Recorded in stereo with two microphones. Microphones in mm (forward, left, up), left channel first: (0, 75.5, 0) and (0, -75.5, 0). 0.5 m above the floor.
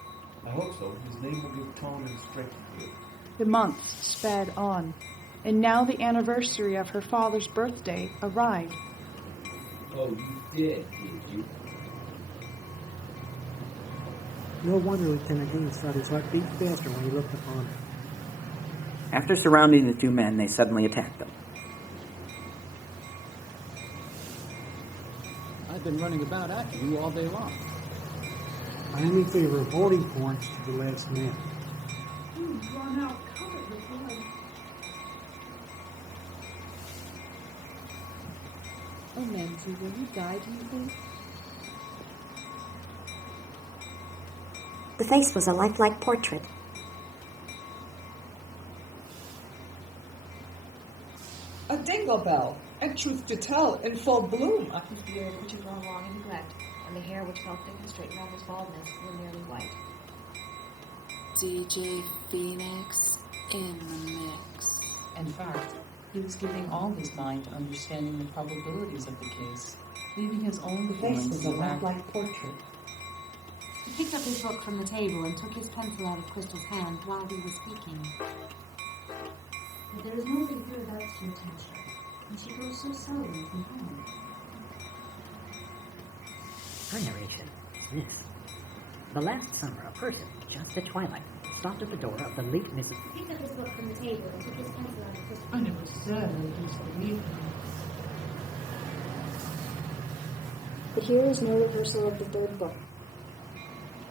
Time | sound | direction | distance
0.5 | a man speaking | 70° right (ahead or behind) | 3 m
3.4 | a woman speaking | 5° left (ahead or behind) | 0.7 m
9.9 | a man speaking | 15° left (ahead or behind) | 10 m
14.6 | a man speaking | 20° left (ahead or behind) | 0.7 m
19.1 | a man speaking | 15° left (ahead or behind) | 0.8 m
25.7 | a man speaking | 30° right (ahead or behind) | 0.7 m
28.9 | a man speaking | 20° right (ahead or behind) | 1.1 m
32.4 | a woman speaking | 5° left (ahead or behind) | 6 m
39.2 | a woman speaking | 35° right (ahead or behind) | 0.8 m
45.0 | a woman speaking | 15° right (ahead or behind) | 1.0 m
51.7 | a woman speaking | 45° right (ahead or behind) | 2.5 m
54.9 | a woman speaking | 5° right (ahead or behind) | 3 m
61.4 | a woman speaking | 30° left (ahead or behind) | 0.9 m
65.2 | a woman speaking | 5° left (ahead or behind) | 3 m
70.9 | a woman speaking | 45° right (ahead or behind) | 2 m
73.9 | a woman speaking | 30° left (ahead or behind) | 1.4 m
79.9 | a woman speaking | 20° left (ahead or behind) | 9 m
86.9 | a man speaking | 10° right (ahead or behind) | 1.1 m
93.0 | a woman speaking | 50° right (ahead or behind) | 4.5 m
95.5 | a woman speaking | 10° right (ahead or behind) | 4.5 m
101.0 | a woman speaking | 35° left (ahead or behind) | 1.0 m